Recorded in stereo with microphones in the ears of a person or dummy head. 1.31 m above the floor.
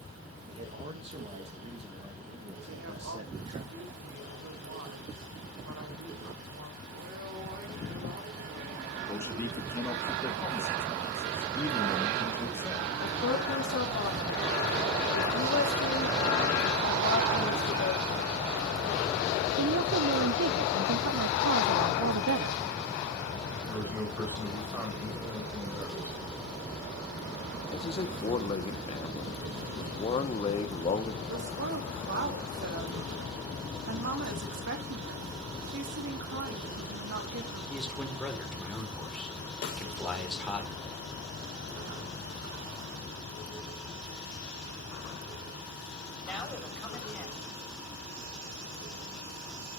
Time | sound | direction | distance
0.5 | a man speaking | 35° right (ahead or behind) | 1.6 m
2.7 | a woman speaking | 80° right | 4.5 m
6.9 | a man speaking | 50° right (ahead or behind) | 4 m
9.0 | a man speaking | 20° left (ahead or behind) | 2.0 m
13.0 | a woman speaking | 70° left (ahead or behind) | 2 m
19.6 | a woman speaking | 90° right | 0.6 m
23.7 | a man speaking | 10° right (ahead or behind) | 5 m
27.7 | a man speaking | 30° left (ahead or behind) | 1.6 m
31.3 | a woman speaking | 70° right (ahead or behind) | 2.5 m
37.7 | a man speaking | 10° left (ahead or behind) | 3.5 m
39.6 | a snare drum | 60° left (ahead or behind) | 1.9 m
46.2 | a man speaking | 5° left (ahead or behind) | 8 m